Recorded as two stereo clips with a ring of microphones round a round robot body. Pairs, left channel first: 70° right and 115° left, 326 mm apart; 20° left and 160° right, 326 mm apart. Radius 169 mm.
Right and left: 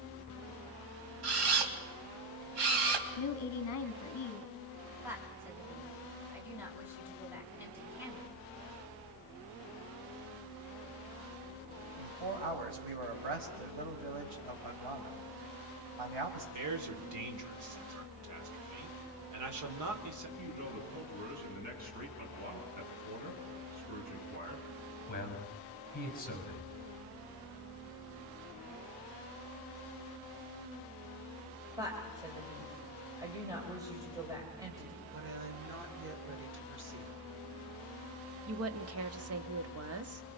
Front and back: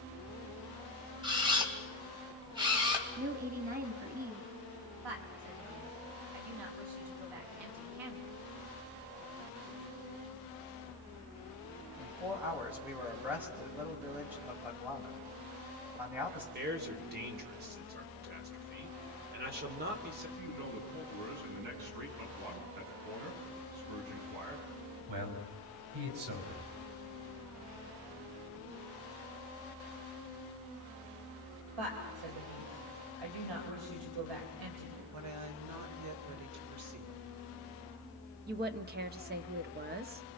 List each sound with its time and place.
1.2 s a camera shutter: 125° left, 3 m
3.2 s a woman speaking: 100° right, 1.5 m
5.0 s a woman speaking: 165° right, 4.5 m
12.0 s a man speaking: 120° left, 5 m
16.6 s a man speaking: 145° left, 2.5 m
20.4 s a man speaking: 175° left, 8 m
25.1 s a man speaking: 135° right, 5.5 m
31.8 s a woman speaking: 170° right, 3.5 m
35.1 s a woman speaking: 165° left, 3 m
38.5 s a woman speaking: 145° left, 1.4 m